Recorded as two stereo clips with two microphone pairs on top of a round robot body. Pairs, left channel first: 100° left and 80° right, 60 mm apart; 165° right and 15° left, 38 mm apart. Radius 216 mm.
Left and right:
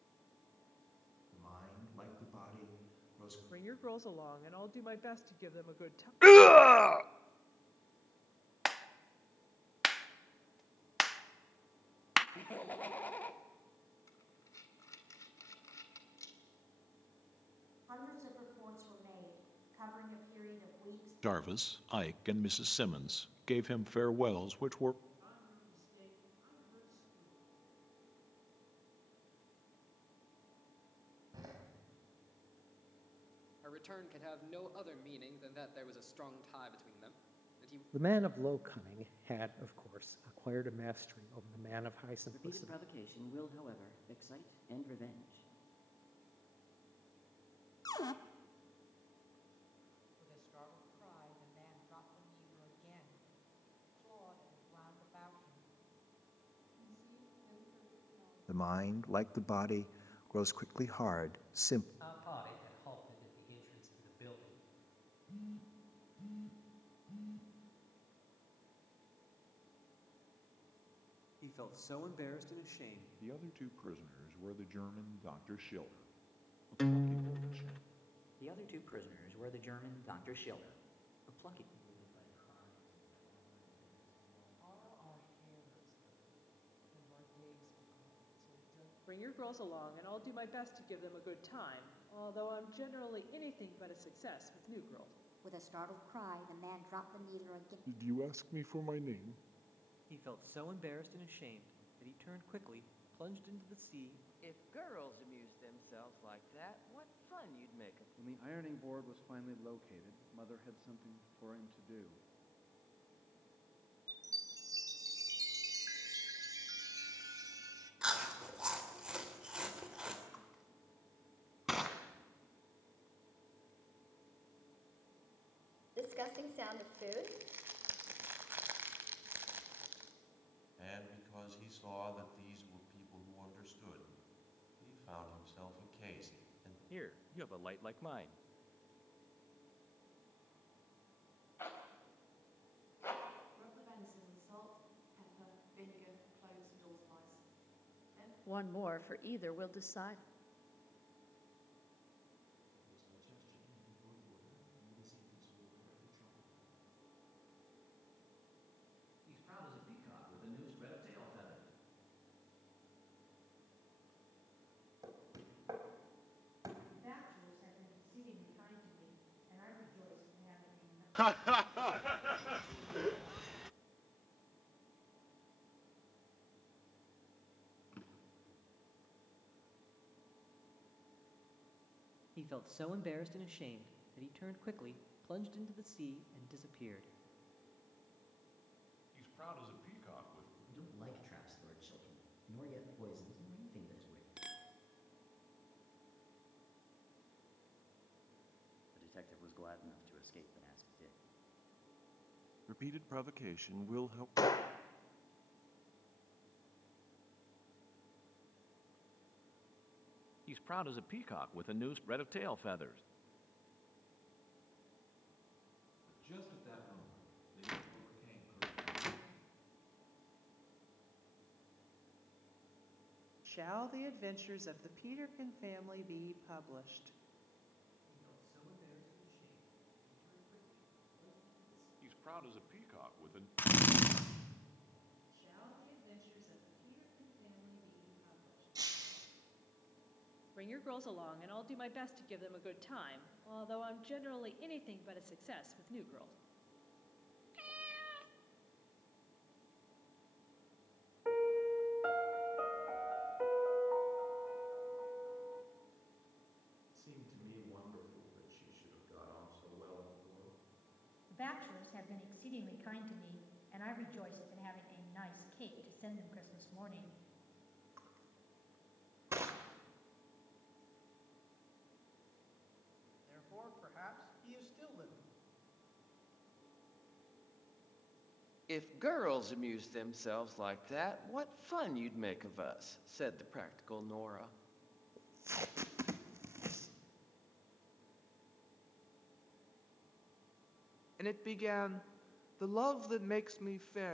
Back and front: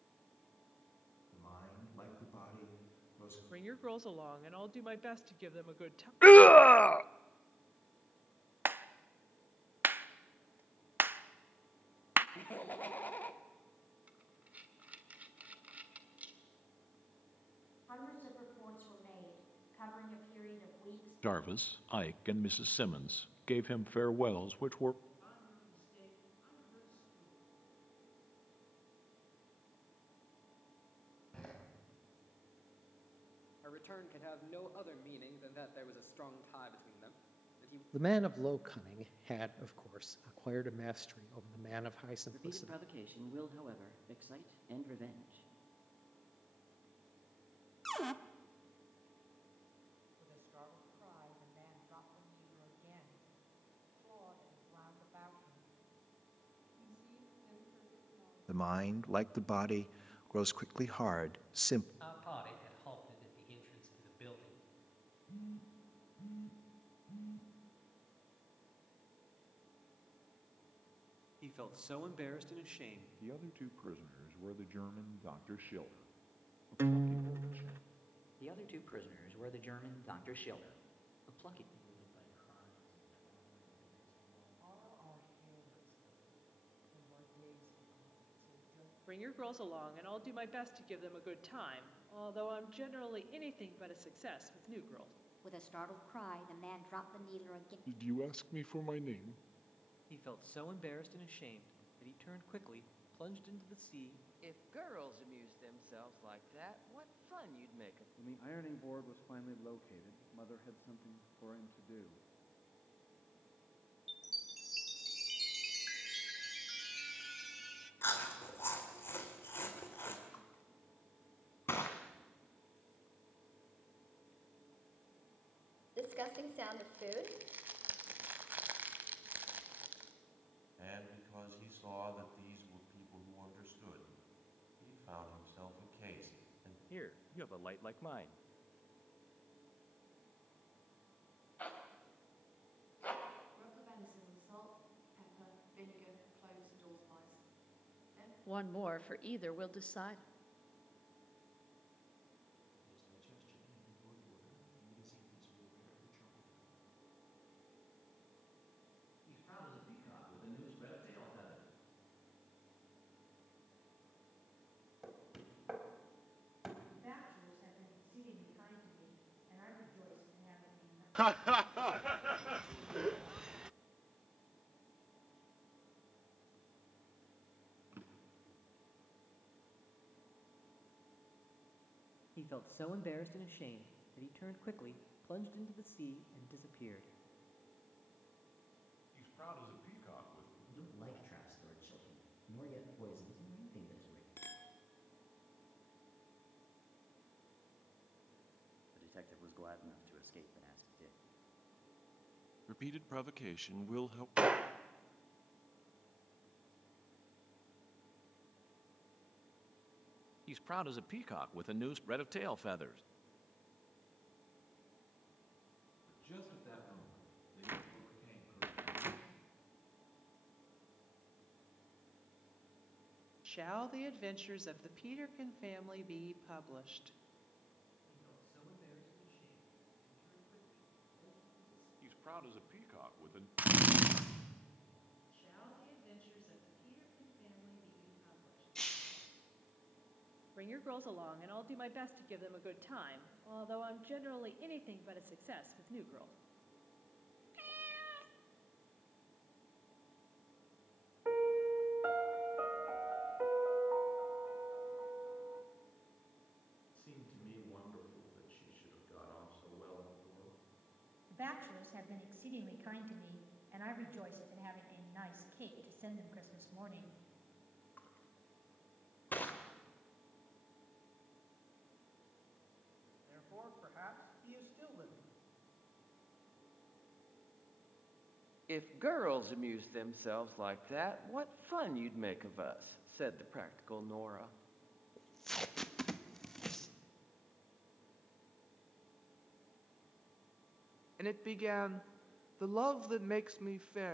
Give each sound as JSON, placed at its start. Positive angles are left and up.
{"t": 1.3, "sound": "a man speaking", "azimuth_deg": -170, "distance_m": 6.0}
{"t": 3.5, "sound": "a woman speaking", "azimuth_deg": 85, "distance_m": 1.1}
{"t": 6.2, "sound": "a scream", "azimuth_deg": 175, "distance_m": 0.6}
{"t": 8.7, "sound": "a clap", "azimuth_deg": 5, "distance_m": 0.9}
{"t": 12.3, "sound": "laughter", "azimuth_deg": 160, "distance_m": 2.5}
{"t": 14.1, "sound": "breathing", "azimuth_deg": 65, "distance_m": 2.0}
{"t": 17.9, "sound": "a woman speaking", "azimuth_deg": -120, "distance_m": 7.0}
{"t": 21.2, "sound": "a man speaking", "azimuth_deg": -155, "distance_m": 0.7}
{"t": 25.0, "sound": "a woman speaking", "azimuth_deg": -110, "distance_m": 7.5}
{"t": 31.3, "sound": "a door slam", "azimuth_deg": -95, "distance_m": 5.0}
{"t": 33.6, "sound": "a man speaking", "azimuth_deg": -175, "distance_m": 2.0}
{"t": 37.9, "sound": "a man speaking", "azimuth_deg": -50, "distance_m": 0.8}
{"t": 42.3, "sound": "a man speaking", "azimuth_deg": 50, "distance_m": 1.5}
{"t": 47.9, "sound": "a cupboard door", "azimuth_deg": 110, "distance_m": 1.2}
{"t": 50.2, "sound": "a woman speaking", "azimuth_deg": 15, "distance_m": 5.0}
{"t": 56.8, "sound": "a woman speaking", "azimuth_deg": -45, "distance_m": 4.5}
{"t": 58.5, "sound": "a man speaking", "azimuth_deg": 110, "distance_m": 0.7}
{"t": 62.0, "sound": "a man speaking", "azimuth_deg": 135, "distance_m": 4.5}
{"t": 65.3, "sound": "a phone buzzing", "azimuth_deg": 175, "distance_m": 2.0}
{"t": 71.4, "sound": "a man speaking", "azimuth_deg": 75, "distance_m": 2.0}
{"t": 73.2, "sound": "a man speaking", "azimuth_deg": 0, "distance_m": 1.1}
{"t": 76.8, "sound": "a guitar", "azimuth_deg": 15, "distance_m": 0.7}
{"t": 78.4, "sound": "a man speaking", "azimuth_deg": 155, "distance_m": 2.0}
{"t": 81.7, "sound": "a man speaking", "azimuth_deg": 140, "distance_m": 6.0}
{"t": 84.6, "sound": "a woman speaking", "azimuth_deg": 10, "distance_m": 5.5}
{"t": 89.1, "sound": "a woman speaking", "azimuth_deg": 90, "distance_m": 1.9}
{"t": 95.4, "sound": "a woman speaking", "azimuth_deg": -95, "distance_m": 1.9}
{"t": 97.9, "sound": "a man speaking", "azimuth_deg": -90, "distance_m": 0.8}
{"t": 100.1, "sound": "a man speaking", "azimuth_deg": -115, "distance_m": 1.7}
{"t": 104.4, "sound": "a woman speaking", "azimuth_deg": 45, "distance_m": 1.6}
{"t": 108.2, "sound": "a man speaking", "azimuth_deg": -155, "distance_m": 1.2}
{"t": 114.1, "sound": "a chime", "azimuth_deg": -70, "distance_m": 1.5}
{"t": 118.0, "sound": "chewing", "azimuth_deg": -155, "distance_m": 3.0}
{"t": 120.3, "sound": "crushing", "azimuth_deg": -165, "distance_m": 1.8}
{"t": 126.0, "sound": "crumpling", "azimuth_deg": -25, "distance_m": 1.1}
{"t": 130.8, "sound": "a man speaking", "azimuth_deg": 10, "distance_m": 4.0}
{"t": 136.9, "sound": "a man speaking", "azimuth_deg": -175, "distance_m": 0.9}
{"t": 141.6, "sound": "a zipper", "azimuth_deg": 150, "distance_m": 4.5}
{"t": 143.6, "sound": "a woman speaking", "azimuth_deg": -30, "distance_m": 8.5}
{"t": 148.5, "sound": "a woman speaking", "azimuth_deg": 140, "distance_m": 1.2}
{"t": 152.7, "sound": "a man speaking", "azimuth_deg": -80, "distance_m": 6.5}
{"t": 159.3, "sound": "a man speaking", "azimuth_deg": -140, "distance_m": 8.0}
{"t": 165.0, "sound": "knocking", "azimuth_deg": -60, "distance_m": 4.0}
{"t": 166.9, "sound": "a woman speaking", "azimuth_deg": -30, "distance_m": 7.0}
{"t": 171.2, "sound": "laughter", "azimuth_deg": -10, "distance_m": 0.6}
{"t": 177.9, "sound": "a drawer", "azimuth_deg": 30, "distance_m": 3.0}
{"t": 182.4, "sound": "a man speaking", "azimuth_deg": -155, "distance_m": 1.3}
{"t": 189.1, "sound": "a man speaking", "azimuth_deg": 180, "distance_m": 5.0}
{"t": 190.6, "sound": "a man speaking", "azimuth_deg": -170, "distance_m": 6.5}
{"t": 194.4, "sound": "a clink", "azimuth_deg": -155, "distance_m": 1.8}
{"t": 198.9, "sound": "a man speaking", "azimuth_deg": 35, "distance_m": 2.0}
{"t": 202.7, "sound": "a man speaking", "azimuth_deg": -65, "distance_m": 0.7}
{"t": 204.4, "sound": "a gunshot", "azimuth_deg": 80, "distance_m": 0.8}
{"t": 210.5, "sound": "a man speaking", "azimuth_deg": 70, "distance_m": 0.7}
{"t": 216.1, "sound": "a man speaking", "azimuth_deg": 170, "distance_m": 7.0}
{"t": 217.6, "sound": "a cupboard door", "azimuth_deg": 0, "distance_m": 1.1}
{"t": 223.4, "sound": "a woman speaking", "azimuth_deg": -45, "distance_m": 1.6}
{"t": 228.1, "sound": "a man speaking", "azimuth_deg": -115, "distance_m": 8.5}
{"t": 232.0, "sound": "a man speaking", "azimuth_deg": -15, "distance_m": 1.6}
{"t": 233.6, "sound": "a drill", "azimuth_deg": 40, "distance_m": 1.9}
{"t": 235.3, "sound": "a woman speaking", "azimuth_deg": -100, "distance_m": 9.5}
{"t": 238.8, "sound": "breaking glass", "azimuth_deg": -90, "distance_m": 1.0}
{"t": 240.6, "sound": "a woman speaking", "azimuth_deg": 15, "distance_m": 1.6}
{"t": 247.5, "sound": "a cat meowing", "azimuth_deg": -10, "distance_m": 0.9}
{"t": 251.2, "sound": "a piano", "azimuth_deg": -10, "distance_m": 3.0}
{"t": 256.9, "sound": "a man speaking", "azimuth_deg": -110, "distance_m": 7.5}
{"t": 261.3, "sound": "a woman speaking", "azimuth_deg": 35, "distance_m": 4.5}
{"t": 268.0, "sound": "crushing", "azimuth_deg": -125, "distance_m": 2.5}
{"t": 273.2, "sound": "a man speaking", "azimuth_deg": 0, "distance_m": 4.5}
{"t": 278.7, "sound": "a woman speaking", "azimuth_deg": 10, "distance_m": 1.3}
{"t": 285.2, "sound": "tape being pulled", "azimuth_deg": -80, "distance_m": 1.7}
{"t": 291.2, "sound": "a woman speaking", "azimuth_deg": 20, "distance_m": 1.2}